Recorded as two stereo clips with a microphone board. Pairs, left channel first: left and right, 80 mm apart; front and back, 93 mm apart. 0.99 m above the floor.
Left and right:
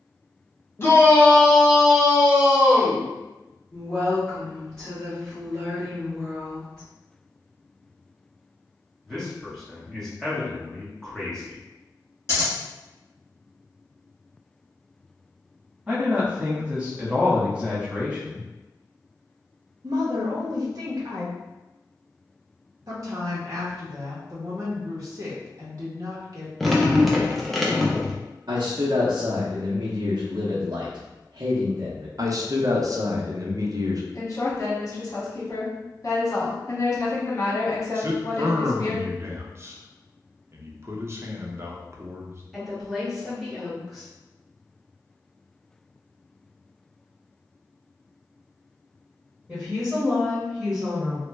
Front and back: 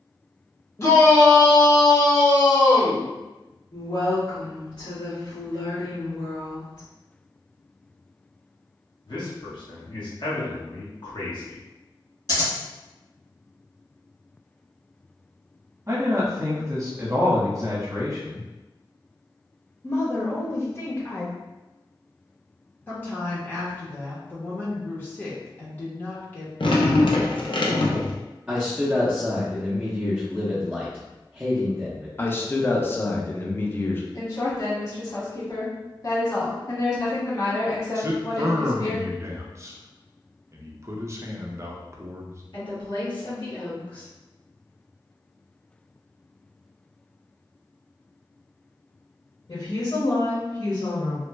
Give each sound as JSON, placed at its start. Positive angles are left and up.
{"t": 0.8, "sound": "a shout", "azimuth_deg": 45, "distance_m": 1.0}
{"t": 3.7, "sound": "a woman speaking", "azimuth_deg": 15, "distance_m": 1.3}
{"t": 9.1, "sound": "a man speaking", "azimuth_deg": 5, "distance_m": 1.3}
{"t": 12.3, "sound": "scissors", "azimuth_deg": 40, "distance_m": 1.7}
{"t": 15.9, "sound": "a man speaking", "azimuth_deg": -155, "distance_m": 1.0}
{"t": 19.8, "sound": "a woman speaking", "azimuth_deg": -60, "distance_m": 0.9}
{"t": 22.9, "sound": "a woman speaking", "azimuth_deg": -65, "distance_m": 0.8}
{"t": 26.6, "sound": "dripping", "azimuth_deg": 0, "distance_m": 0.6}
{"t": 28.5, "sound": "a man speaking", "azimuth_deg": -105, "distance_m": 0.6}
{"t": 32.2, "sound": "a man speaking", "azimuth_deg": -60, "distance_m": 0.5}
{"t": 34.1, "sound": "a woman speaking", "azimuth_deg": 45, "distance_m": 1.3}
{"t": 38.0, "sound": "a man speaking", "azimuth_deg": -135, "distance_m": 0.5}
{"t": 42.5, "sound": "a woman speaking", "azimuth_deg": -5, "distance_m": 1.6}
{"t": 49.5, "sound": "a woman speaking", "azimuth_deg": -15, "distance_m": 1.5}